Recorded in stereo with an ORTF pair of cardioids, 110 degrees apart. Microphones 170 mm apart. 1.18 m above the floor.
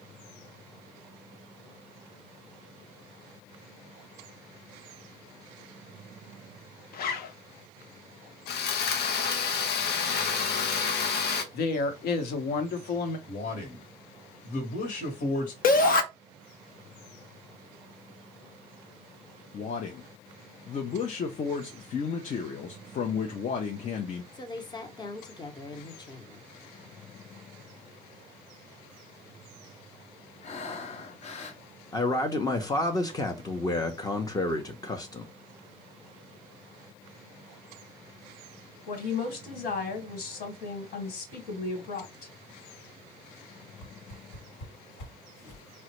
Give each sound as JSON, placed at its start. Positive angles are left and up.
{"t": 6.9, "sound": "a zipper", "azimuth_deg": 60, "distance_m": 0.6}
{"t": 8.5, "sound": "sawing", "azimuth_deg": 70, "distance_m": 0.7}
{"t": 11.5, "sound": "a woman speaking", "azimuth_deg": 65, "distance_m": 1.0}
{"t": 13.3, "sound": "a man speaking", "azimuth_deg": 60, "distance_m": 1.3}
{"t": 15.6, "sound": "a shout", "azimuth_deg": 55, "distance_m": 0.8}
{"t": 19.5, "sound": "a man speaking", "azimuth_deg": 45, "distance_m": 0.5}
{"t": 24.3, "sound": "a woman speaking", "azimuth_deg": 25, "distance_m": 0.9}
{"t": 30.4, "sound": "breathing", "azimuth_deg": 40, "distance_m": 0.7}
{"t": 31.9, "sound": "a man speaking", "azimuth_deg": 20, "distance_m": 0.7}
{"t": 38.9, "sound": "a woman speaking", "azimuth_deg": 65, "distance_m": 1.5}
{"t": 43.8, "sound": "a whoosh", "azimuth_deg": 70, "distance_m": 1.5}